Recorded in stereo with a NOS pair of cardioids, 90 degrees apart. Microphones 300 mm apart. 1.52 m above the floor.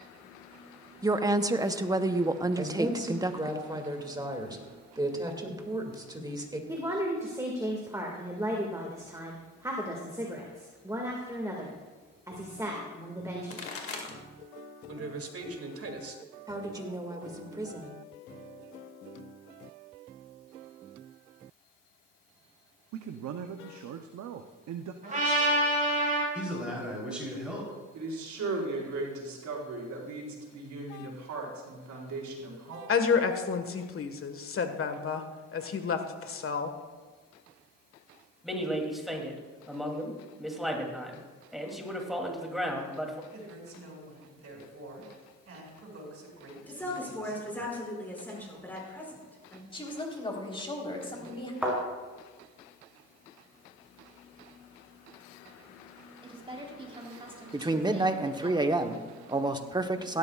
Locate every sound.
1.0 s a woman speaking: 10° right, 0.8 m
2.6 s a woman speaking: 15° right, 2.5 m
6.7 s a woman speaking: 10° right, 1.9 m
13.5 s a pop: 50° left, 2 m
14.9 s a man speaking: 50° right, 2.5 m
16.5 s a woman speaking: 10° right, 2 m
22.9 s a man speaking: 65° right, 0.8 m
25.0 s a trumpet: 25° right, 6 m
26.4 s a man speaking: 5° right, 3.5 m
27.9 s a woman speaking: 70° right, 4.5 m
32.9 s a woman speaking: 45° left, 1.5 m
38.4 s a man speaking: straight ahead, 3 m
43.3 s a woman speaking: 55° right, 6 m
46.7 s a woman speaking: 5° left, 6 m
49.7 s a woman speaking: 15° left, 4 m
51.6 s a thud: 5° right, 5.5 m
56.2 s a woman speaking: 15° right, 4 m
57.5 s a man speaking: 15° right, 1.0 m